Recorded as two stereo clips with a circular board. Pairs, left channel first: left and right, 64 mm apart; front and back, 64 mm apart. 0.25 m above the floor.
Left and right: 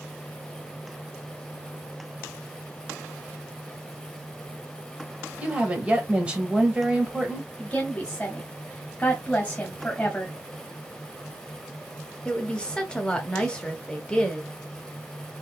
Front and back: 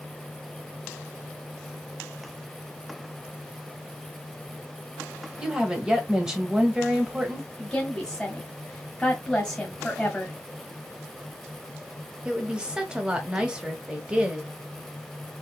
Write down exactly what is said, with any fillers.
You haven't yet mentioned one very important. Genbi Sene. God bless him forever. It would be such a lot nicer if they did.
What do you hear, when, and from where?
5.4 s a woman speaking: 110° right, 1.2 m
7.6 s a woman speaking: 55° left, 1.2 m
12.2 s a woman speaking: 130° left, 0.9 m